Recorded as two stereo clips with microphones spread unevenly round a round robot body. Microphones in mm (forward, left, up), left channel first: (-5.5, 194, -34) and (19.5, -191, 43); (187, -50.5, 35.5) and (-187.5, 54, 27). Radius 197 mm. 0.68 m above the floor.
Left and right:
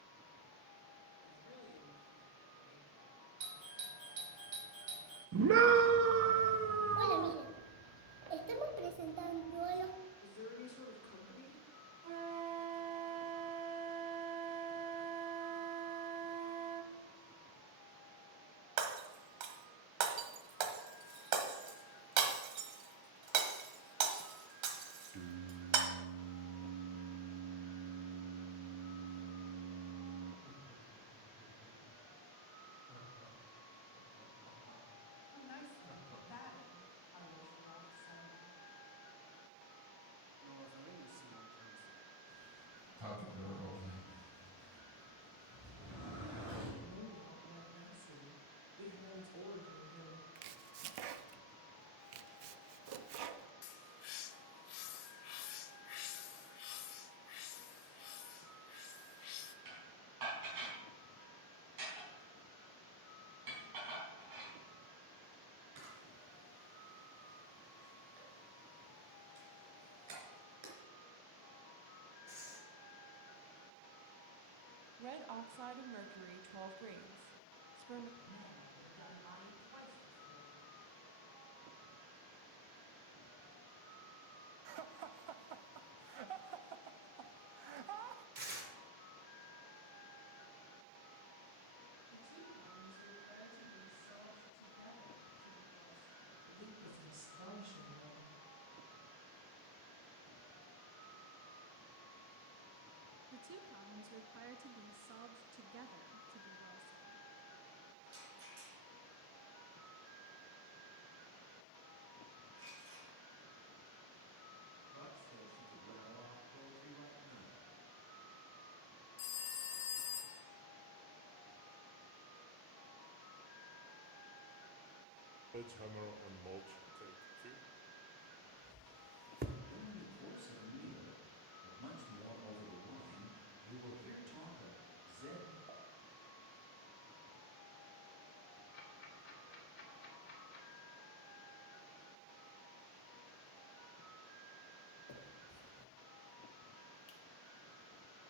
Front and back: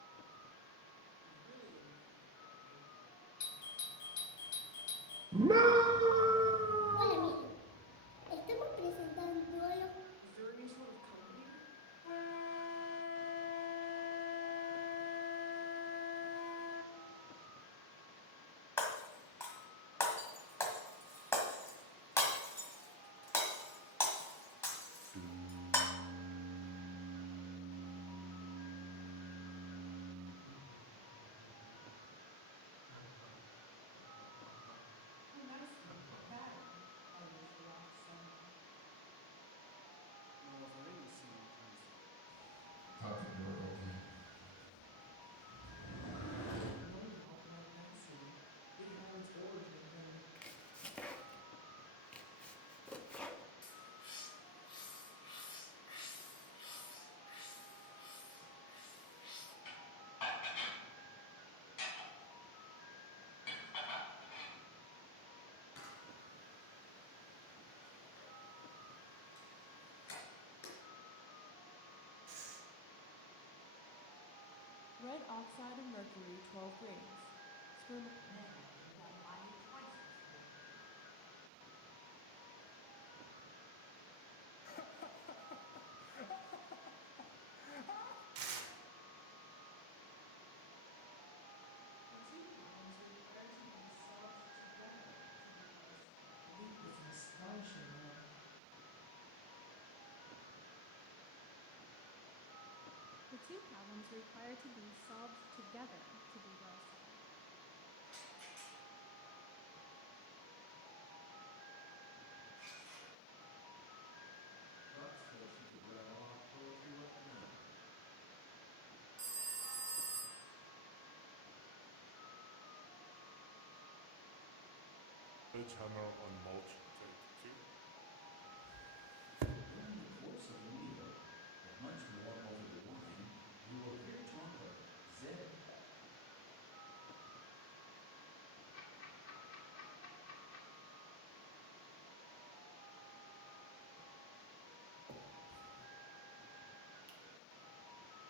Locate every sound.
1.2 s a woman speaking: 110° left, 1.7 m
3.4 s a doorbell: 40° right, 3.5 m
5.3 s a scream: 130° right, 0.5 m
7.0 s a child speaking: 65° right, 1.1 m
10.2 s a woman speaking: 150° left, 1.9 m
12.0 s a flute: 50° right, 1.1 m
18.8 s breaking glass: 100° right, 1.5 m
25.1 s singing: 135° right, 0.8 m
30.4 s laughter: 150° right, 3.5 m
35.3 s a woman speaking: 90° left, 2.5 m
40.4 s a man speaking: 135° right, 1.3 m
42.3 s a sliding door: 65° right, 4.5 m
46.8 s a woman speaking: 50° right, 2.5 m
50.4 s chopping: 105° right, 0.6 m
53.6 s a bird: 60° left, 0.7 m
59.6 s dishes clattering: 55° right, 4.5 m
65.8 s a camera shutter: 70° right, 4 m
72.3 s breathing: 175° right, 2 m
75.0 s a woman speaking: 95° right, 0.8 m
78.2 s a woman speaking: 100° right, 5.5 m
84.7 s laughter: 75° right, 0.6 m
88.3 s tearing paper: 155° right, 1.7 m
92.1 s a woman speaking: 55° right, 5 m
96.5 s a woman speaking: 85° right, 5 m
103.3 s a woman speaking: 115° right, 0.5 m
108.0 s a rattle: 105° right, 5 m
114.9 s a man speaking: 55° right, 3.5 m
119.2 s a phone ringing: 95° left, 1.5 m
125.5 s hammering: 155° right, 0.6 m
129.7 s a man speaking: 110° right, 4 m
135.7 s a pop: 70° right, 2.5 m
138.7 s ticking: 40° left, 2.5 m
145.1 s a finger snap: 110° left, 1.3 m